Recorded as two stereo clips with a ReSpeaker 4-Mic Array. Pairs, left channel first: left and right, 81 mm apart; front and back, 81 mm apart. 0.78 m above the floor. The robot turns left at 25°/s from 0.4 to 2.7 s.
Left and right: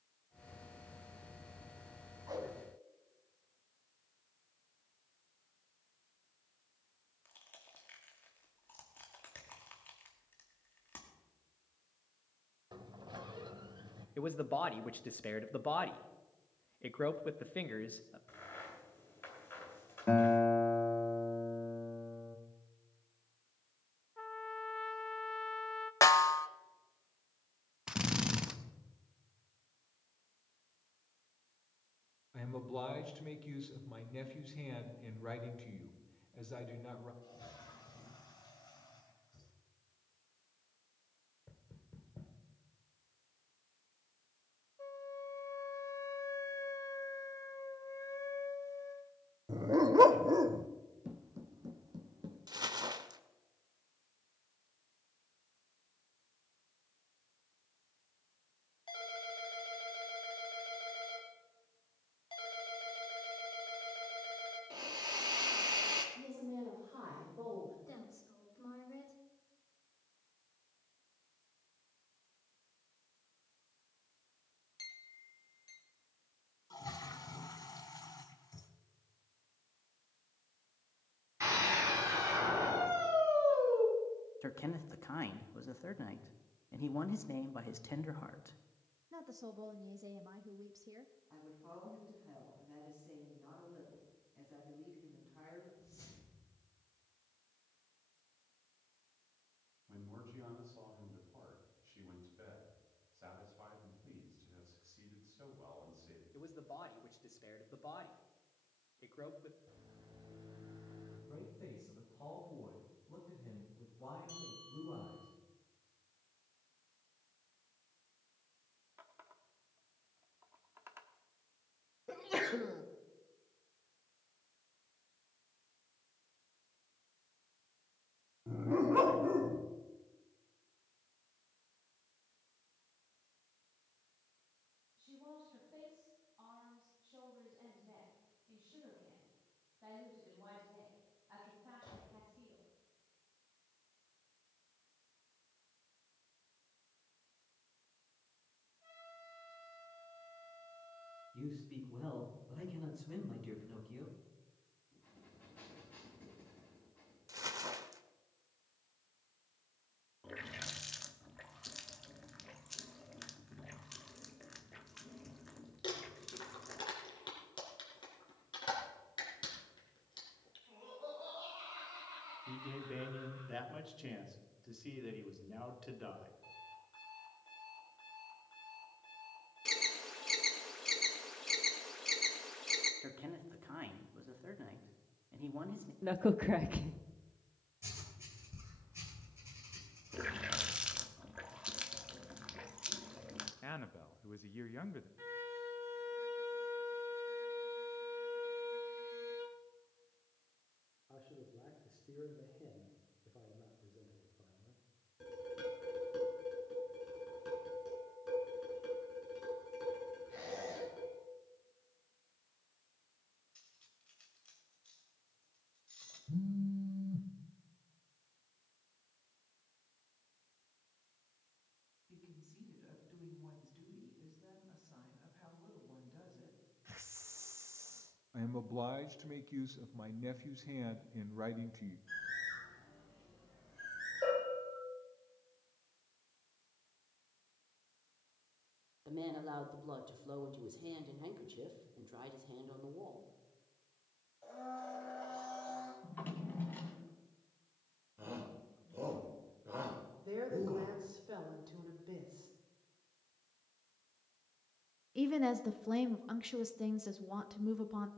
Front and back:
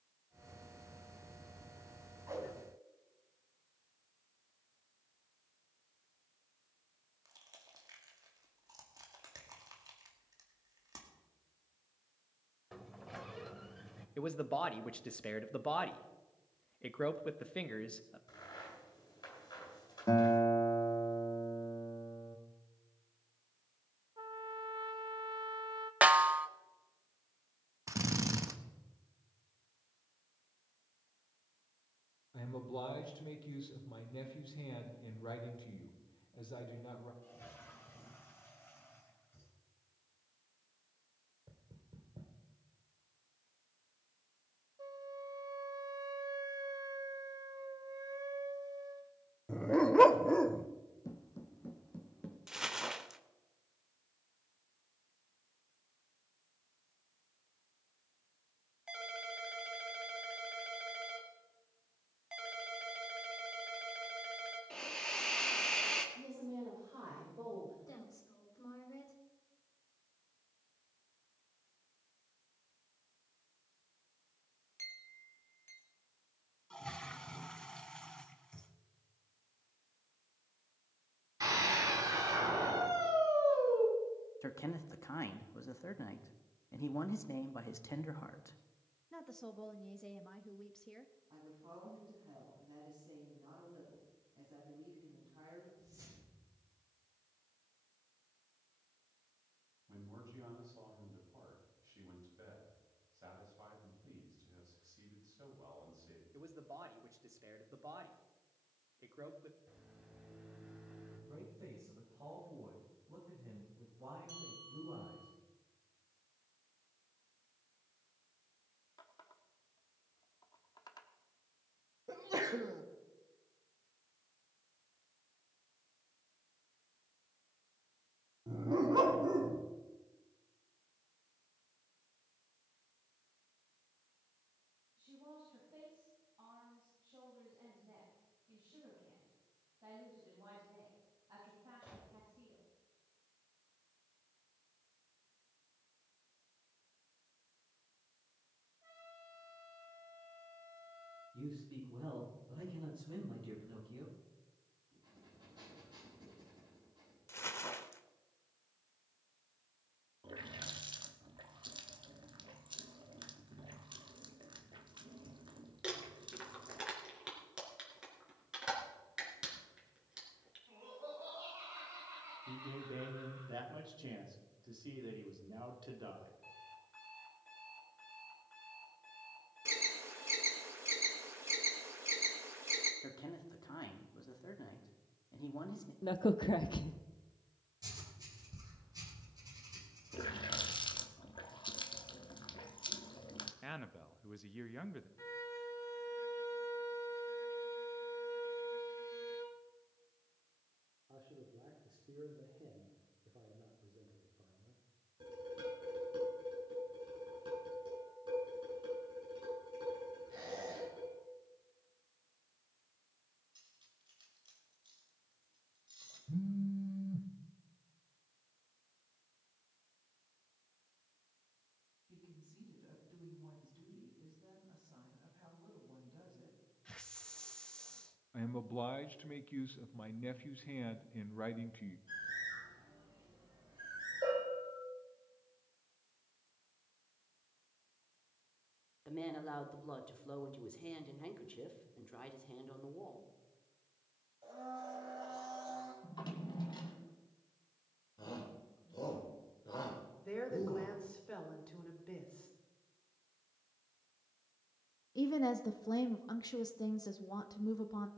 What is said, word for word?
It was the body which despaired of the body. It groped with the fingers. I am obliged to make use of my nephew's hand in writing to you, as I do not write. He is a man of high, bold. Don't scold, Margaret. Sir Kenneth the Kind was the third knight, and he won his name by his tender heart. Not the sole Bolognese am I who weeps here. I would follow him to hell, and that is saying not a little, as I believe him entirely. When Morgiana saw him depart, she went to bed, satisfied and pleased to have succeeded so well in saving. It was the body which despaired of the body. It groped with the bright face of a tall boy looked at him with wide-awake blue eyes. She washed her face, arms, shoulders, and neck in sugar candy, diluted in white egg, after the fashion of Castile. You speak well, but I cannot swim, my dear Pinocchio. He gave Banion that much chance to see that he was now to die. Sir Kenneth the Kind was the third knight, and he won his name. Knuckle cracking. Annabelle, who was a year younger than I should have lacked the spear in the head if I had not presented it finally. Be conceited of doing one's duty is then a sign of how little one does it. I am obliged to make use of my nephew's hand in writing to you. The man allowed the blood to flow into his hand and handkerchief and dried his hand on the wall. There the glance fell into an abyss. Even as the flame of unctuous things is wont to move upon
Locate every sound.
2.3 s a whoosh: 130° right, 1.9 m; by 2.5 s 135° right, 1.9 m
7.2 s crushing: 150° left, 2.0 m
12.7 s a sliding door: 90° right, 0.9 m
14.2 s a man speaking: 55° left, 0.7 m
18.3 s a crack: 30° left, 3 m
20.1 s a guitar: 25° left, 1.6 m
24.2 s a trumpet: 170° left, 0.6 m
26.0 s a snare drum: 115° left, 0.6 m
27.9 s a drill: 165° right, 0.8 m
32.3 s a man speaking: 10° left, 2 m
37.2 s a toilet flushing: 60° left, 3.5 m
41.5 s knocking: 155° left, 1.5 m
44.8 s a flute: 140° left, 0.6 m
49.5 s a dog barking: 75° right, 0.7 m
51.0 s footsteps: 15° right, 1.0 m; by 52.4 s 80° right, 2.5 m
52.5 s crumpling: 100° right, 0.6 m
58.9 s a ringtone: 100° left, 2.5 m
64.7 s a hiss: 80° right, 1.7 m
66.2 s a woman speaking: 140° right, 3.5 m
67.9 s a woman speaking: 45° left, 3 m
74.8 s a clink: 60° left, 2 m
76.7 s a toilet flushing: 80° left, 1.0 m
81.4 s a scream: 145° right, 8.5 m
84.4 s a man speaking: 45° left, 1.0 m
89.1 s a woman speaking: 80° right, 0.8 m
91.3 s a woman speaking: 165° right, 8.5 m
95.8 s a whoosh: 140° left, 4.5 m
99.9 s a man speaking: 140° right, 5.5 m
106.3 s a man speaking: 130° left, 1.4 m
109.7 s a microwave: 105° right, 3.5 m
111.3 s a man speaking: 145° left, 4.5 m
114.3 s a bell: 145° right, 6 m
119.0 s a running tap: 30° right, 1.1 m
122.1 s a sneeze: 175° right, 1.4 m
128.5 s a dog barking: 155° right, 2 m
135.0 s a woman speaking: 155° right, 6 m
141.8 s a gunshot: 105° left, 3.5 m
148.8 s a trumpet: 145° right, 6.5 m
151.3 s a man speaking: 175° right, 5.5 m
154.9 s breathing: 160° left, 7 m
157.3 s crumpling: 55° right, 0.7 m
160.2 s a running tap: 175° left, 0.8 m
165.8 s crumpling: 100° left, 4 m
170.7 s laughter: 140° right, 7 m
172.5 s a man speaking: 175° right, 2.5 m
176.4 s an alarm clock: 80° left, 5 m
179.7 s an alarm: 170° left, 1.7 m
183.0 s a man speaking: 25° right, 1.6 m
186.0 s a crack: 15° right, 0.6 m
187.8 s writing: 145° right, 3 m
190.1 s a running tap: 10° right, 0.7 m
193.6 s a man speaking: 95° left, 0.6 m
195.2 s a violin: 40° right, 1.3 m
201.1 s a man speaking: 165° left, 1.9 m
205.2 s dishes clattering: 175° right, 6 m
210.3 s a squeak: 155° right, 6 m
213.6 s cutlery clinking: 165° left, 2.5 m
216.3 s a phone buzzing: 105° right, 0.9 m
222.1 s a woman speaking: 175° right, 6 m
226.8 s a hiss: 70° right, 0.7 m
228.3 s a man speaking: 65° right, 0.7 m
232.1 s a bird: straight behind, 8.5 m
234.2 s a bell: 170° right, 6.5 m
239.1 s a woman speaking: 75° right, 1.6 m
244.4 s a blender: 165° left, 6 m
246.0 s a drawer: 25° left, 2 m
248.2 s a shout: 30° right, 2.5 m
250.2 s a woman speaking: 75° right, 2.5 m
255.2 s a woman speaking: 10° right, 0.8 m